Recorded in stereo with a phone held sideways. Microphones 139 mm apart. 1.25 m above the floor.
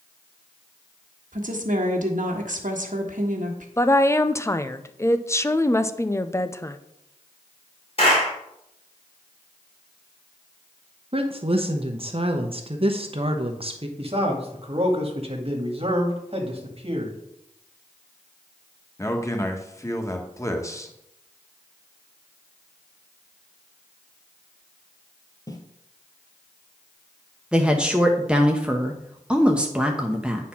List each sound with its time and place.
1.3 s a woman speaking: 70° right (ahead or behind), 1.5 m
3.8 s a woman speaking: 20° left (ahead or behind), 0.5 m
8.0 s a clap: 45° left (ahead or behind), 3 m
11.1 s a woman speaking: 45° right (ahead or behind), 0.9 m
14.0 s a man speaking: 45° right (ahead or behind), 1.7 m
19.0 s a man speaking: 20° left (ahead or behind), 1.2 m
25.5 s footsteps: 25° left (ahead or behind), 1.5 m
27.5 s a woman speaking: 5° right (ahead or behind), 0.8 m